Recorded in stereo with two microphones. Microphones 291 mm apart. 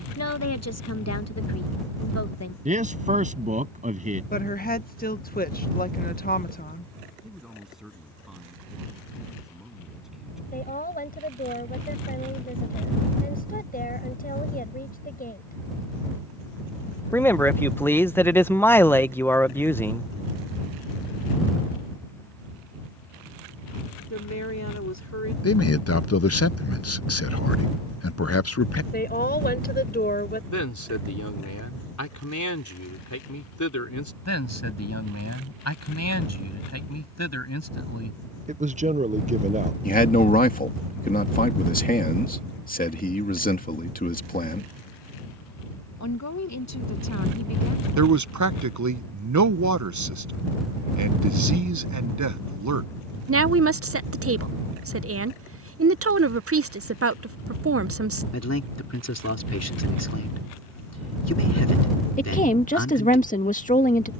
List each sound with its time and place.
0.2 s a woman speaking: 60° left (ahead or behind)
2.6 s a man speaking: 25° right (ahead or behind)
4.3 s a woman speaking: 30° left (ahead or behind)
7.2 s a man speaking: centre (ahead or behind)
10.5 s a woman speaking: 30° left (ahead or behind)
17.1 s a man speaking: 10° left (ahead or behind)
24.1 s a woman speaking: 65° left (ahead or behind)
25.4 s a man speaking: 55° left (ahead or behind)
28.9 s a woman speaking: 35° left (ahead or behind)
30.5 s a man speaking: 80° left
34.2 s a man speaking: 60° left (ahead or behind)
38.5 s a man speaking: 25° right (ahead or behind)
39.8 s a man speaking: 30° left (ahead or behind)
46.0 s a woman speaking: 70° left (ahead or behind)
48.0 s a man speaking: 80° right
53.3 s a woman speaking: 50° right (ahead or behind)
58.3 s a man speaking: 60° left (ahead or behind)
62.2 s a woman speaking: 25° left (ahead or behind)